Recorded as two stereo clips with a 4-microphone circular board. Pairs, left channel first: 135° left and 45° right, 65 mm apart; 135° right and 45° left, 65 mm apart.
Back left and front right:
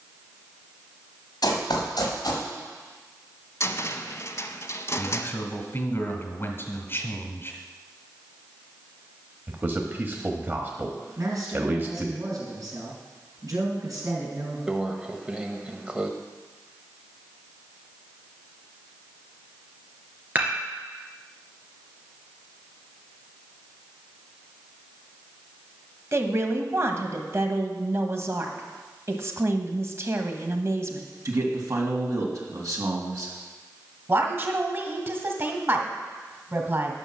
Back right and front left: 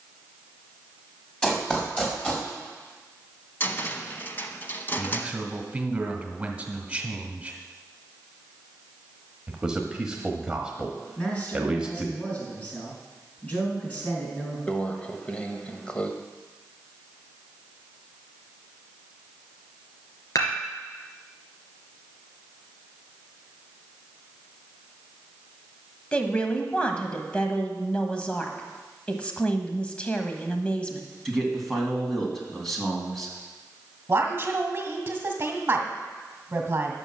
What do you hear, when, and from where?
1.4 s running footsteps: 150° left, 3.5 m; by 2.5 s 155° left, 4.5 m
3.6 s a cupboard door: 170° left, 0.8 m
5.0 s a man speaking: 110° left, 1.7 m
9.5 s a man speaking: 20° right, 1.1 m
11.2 s a man speaking: 65° right, 3.5 m
14.7 s a microwave: 90° right, 1.0 m
20.4 s dishes clattering: 105° right, 3.5 m
26.1 s a woman speaking: 70° right, 1.3 m
31.2 s a man speaking: 50° right, 2.5 m
34.1 s a woman speaking: straight ahead, 1.7 m